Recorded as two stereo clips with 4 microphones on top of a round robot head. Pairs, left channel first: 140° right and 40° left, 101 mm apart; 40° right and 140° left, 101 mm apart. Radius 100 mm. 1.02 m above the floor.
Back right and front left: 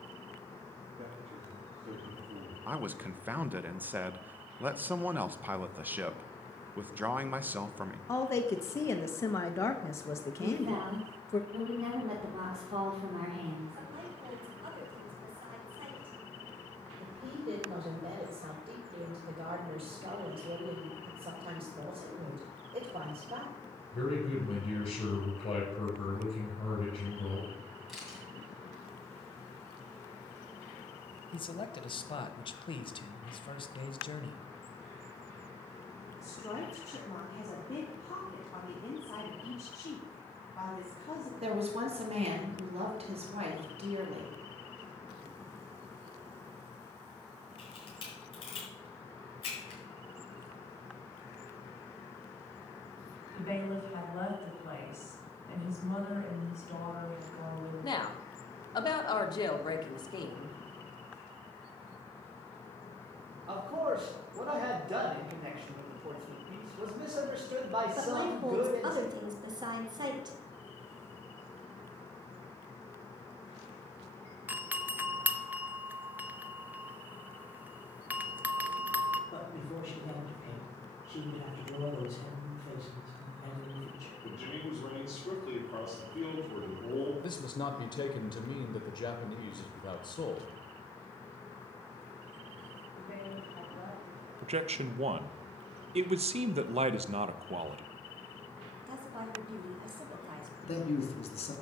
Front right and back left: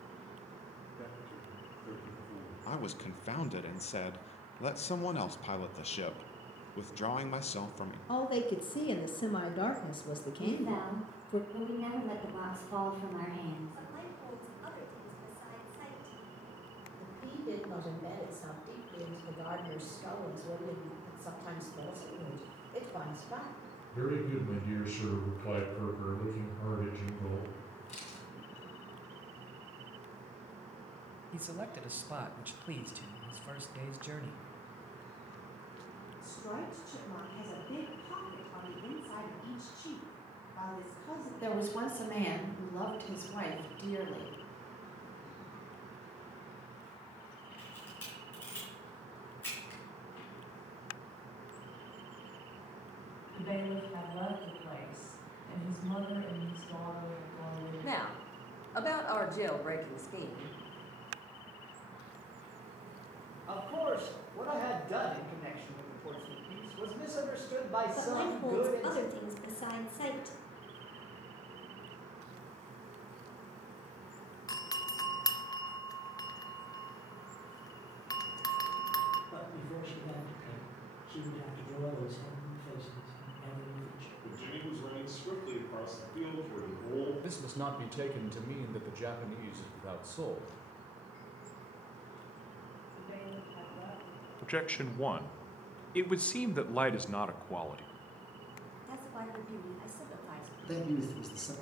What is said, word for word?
I was confounded and said, "Let someone else pilot the ship," withdrawing myself from it. All they could see in the semi-darkness was the candy. We found that we never let the box fall from our hands. The light holds other things besides sight. The key did not embed itself deeply into the gardener's skull until he sometimes thought it would. It bounced back. "Very good, my dear sir," replied Perker, looking hard at Jingle. He selected a spot which pleased him his first day's journey. Striped Chipmunk has a big pocket on the inside of each cheek, while his cousin... There was once a man who loved his wife dearly. The bailiff had left the place, and his mother and his daughter had gone with him. Now, about our jailbreaking scheme. Of course, what I had done in connection with the Portsmouth Peace was misunderstood by but some life holds good other things besides sight. But before she began to paint, she would have to draw those heavenly faces and heavenly features. The Jane was running swiftly across the field toward the bowl. This must not be taken to mean that the Japanese is without soul. Objection one. It would seem that light is not a quality. That's why we I sympathize with. That youth is the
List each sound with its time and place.
1.0 s a man speaking: 50° left, 2 m
2.7 s a man speaking: 35° right, 0.5 m
8.1 s a woman speaking: 75° right, 0.6 m
10.4 s a woman speaking: 70° left, 2 m
13.8 s a woman speaking: 75° left, 4 m
17.0 s a woman speaking: 70° left, 4 m
23.9 s a man speaking: 110° right, 4.5 m
27.9 s a camera shutter: 50° right, 2.0 m
31.3 s a man speaking: 150° right, 1.1 m
36.2 s a woman speaking: 85° right, 1.9 m
41.4 s a woman speaking: 35° left, 3 m
47.6 s a camera shutter: 105° right, 4.5 m
53.3 s a woman speaking: 75° right, 5.5 m
57.8 s a woman speaking: 100° right, 1.4 m
63.5 s a man speaking: 75° left, 1.9 m
68.0 s a woman speaking: 10° right, 1.7 m
74.5 s a doorbell: 20° right, 0.8 m
79.3 s a man speaking: 85° right, 3 m
84.2 s a man speaking: 80° right, 3 m
87.2 s a man speaking: 160° right, 0.9 m
93.0 s a woman speaking: 80° right, 4 m
94.4 s a man speaking: 40° left, 0.6 m
98.9 s a woman speaking: 70° left, 1.6 m
100.6 s a man speaking: 125° right, 1.9 m